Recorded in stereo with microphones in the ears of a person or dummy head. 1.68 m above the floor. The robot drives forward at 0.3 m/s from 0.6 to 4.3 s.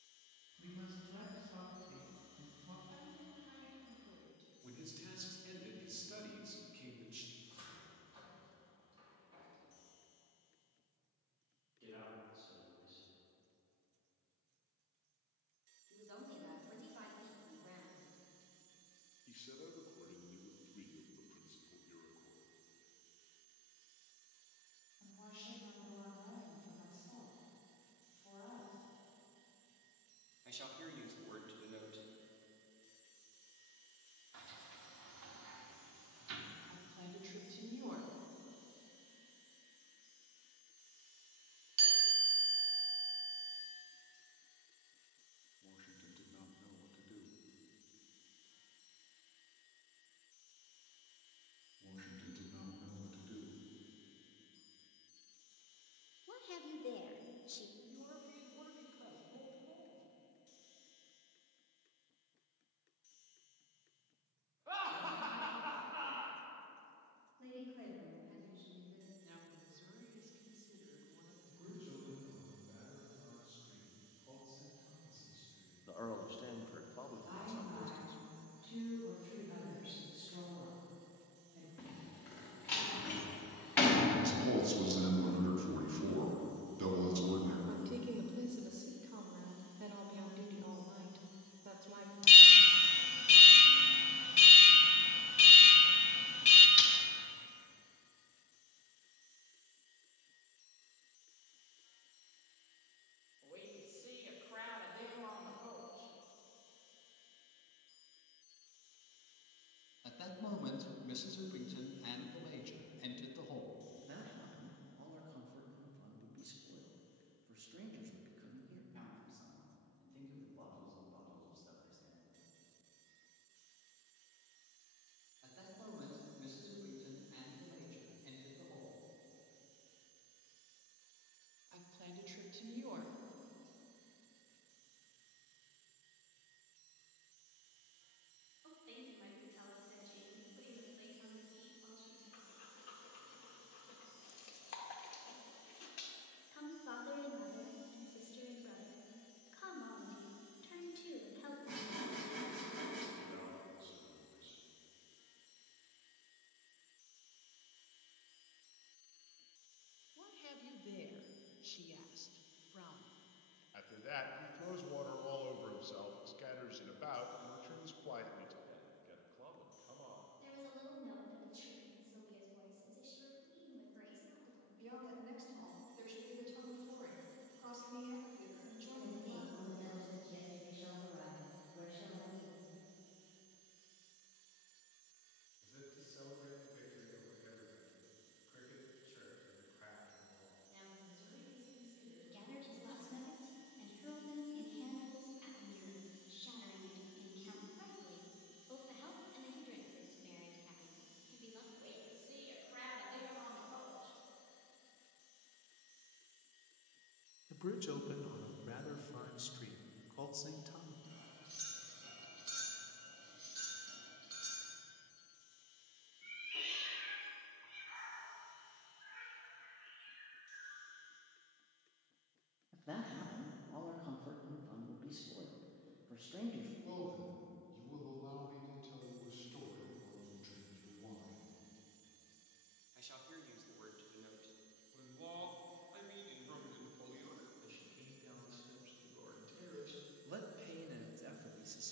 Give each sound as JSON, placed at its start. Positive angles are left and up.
{"t": 0.6, "sound": "a man speaking", "side_deg": -25, "distance_m": 2.0}
{"t": 2.9, "sound": "a woman speaking", "side_deg": -50, "distance_m": 1.8}
{"t": 4.6, "sound": "a man speaking", "side_deg": -60, "distance_m": 1.1}
{"t": 7.3, "sound": "a cupboard door", "side_deg": -30, "distance_m": 1.3}
{"t": 11.8, "sound": "a man speaking", "side_deg": -20, "distance_m": 2.0}
{"t": 15.9, "sound": "a woman speaking", "side_deg": -65, "distance_m": 1.2}
{"t": 19.3, "sound": "a man speaking", "side_deg": 35, "distance_m": 0.7}
{"t": 25.0, "sound": "a woman speaking", "side_deg": 30, "distance_m": 1.7}
{"t": 30.4, "sound": "a man speaking", "side_deg": -60, "distance_m": 0.8}
{"t": 34.3, "sound": "a sliding door", "side_deg": -70, "distance_m": 0.5}
{"t": 36.7, "sound": "a woman speaking", "side_deg": -65, "distance_m": 0.8}
{"t": 41.8, "sound": "a chime", "side_deg": -70, "distance_m": 1.6}
{"t": 45.6, "sound": "a man speaking", "side_deg": 30, "distance_m": 0.6}
{"t": 51.8, "sound": "a man speaking", "side_deg": -55, "distance_m": 1.3}
{"t": 56.3, "sound": "a woman speaking", "side_deg": 60, "distance_m": 0.6}
{"t": 57.8, "sound": "a man speaking", "side_deg": -55, "distance_m": 0.9}
{"t": 64.7, "sound": "laughter", "side_deg": -20, "distance_m": 0.8}
{"t": 67.4, "sound": "a woman speaking", "side_deg": -65, "distance_m": 1.8}
{"t": 69.2, "sound": "a woman speaking", "side_deg": -70, "distance_m": 1.0}
{"t": 71.5, "sound": "a man speaking", "side_deg": -30, "distance_m": 2.0}
{"t": 75.9, "sound": "a man speaking", "side_deg": 15, "distance_m": 0.5}
{"t": 77.2, "sound": "a woman speaking", "side_deg": -65, "distance_m": 1.3}
{"t": 81.8, "sound": "a door slam", "side_deg": 10, "distance_m": 1.3}
{"t": 84.2, "sound": "a man speaking", "side_deg": -65, "distance_m": 0.7}
{"t": 87.7, "sound": "a woman speaking", "side_deg": -50, "distance_m": 0.5}
{"t": 92.2, "sound": "an alarm", "side_deg": 40, "distance_m": 0.8}
{"t": 96.8, "sound": "a splash", "side_deg": 55, "distance_m": 0.6}
{"t": 103.4, "sound": "a woman speaking", "side_deg": -20, "distance_m": 1.2}
{"t": 110.0, "sound": "a man speaking", "side_deg": 85, "distance_m": 0.8}
{"t": 113.9, "sound": "a man speaking", "side_deg": -55, "distance_m": 0.6}
{"t": 118.9, "sound": "a man speaking", "side_deg": -35, "distance_m": 2.5}
{"t": 125.4, "sound": "a man speaking", "side_deg": -65, "distance_m": 1.6}
{"t": 131.7, "sound": "a woman speaking", "side_deg": -55, "distance_m": 0.7}
{"t": 138.6, "sound": "a woman speaking", "side_deg": -70, "distance_m": 1.7}
{"t": 142.3, "sound": "breathing", "side_deg": 50, "distance_m": 0.7}
{"t": 146.5, "sound": "a woman speaking", "side_deg": 65, "distance_m": 1.0}
{"t": 151.7, "sound": "sawing", "side_deg": -60, "distance_m": 0.8}
{"t": 153.2, "sound": "a man speaking", "side_deg": -70, "distance_m": 1.1}
{"t": 160.2, "sound": "a woman speaking", "side_deg": 85, "distance_m": 0.6}
{"t": 163.7, "sound": "a man speaking", "side_deg": 70, "distance_m": 0.5}
{"t": 168.6, "sound": "a man speaking", "side_deg": -40, "distance_m": 0.5}
{"t": 170.4, "sound": "a woman speaking", "side_deg": -75, "distance_m": 2.5}
{"t": 174.8, "sound": "a woman speaking", "side_deg": -70, "distance_m": 1.9}
{"t": 178.9, "sound": "a woman speaking", "side_deg": -10, "distance_m": 2.0}
{"t": 185.6, "sound": "a man speaking", "side_deg": 10, "distance_m": 2.5}
{"t": 190.7, "sound": "a woman speaking", "side_deg": -35, "distance_m": 1.6}
{"t": 192.2, "sound": "a woman speaking", "side_deg": -5, "distance_m": 1.5}
{"t": 197.8, "sound": "a woman speaking", "side_deg": -5, "distance_m": 1.6}
{"t": 201.7, "sound": "a woman speaking", "side_deg": -65, "distance_m": 1.7}
{"t": 207.5, "sound": "a man speaking", "side_deg": 65, "distance_m": 0.6}
{"t": 211.0, "sound": "cutlery clinking", "side_deg": -50, "distance_m": 1.6}
{"t": 216.2, "sound": "a cat meowing", "side_deg": -45, "distance_m": 1.9}
{"t": 222.7, "sound": "a man speaking", "side_deg": -5, "distance_m": 0.5}
{"t": 226.8, "sound": "a man speaking", "side_deg": 15, "distance_m": 2.0}
{"t": 232.9, "sound": "a man speaking", "side_deg": -85, "distance_m": 0.7}
{"t": 234.9, "sound": "a man speaking", "side_deg": -50, "distance_m": 0.8}
{"t": 237.6, "sound": "a man speaking", "side_deg": -65, "distance_m": 1.2}
{"t": 240.2, "sound": "a man speaking", "side_deg": -60, "distance_m": 0.6}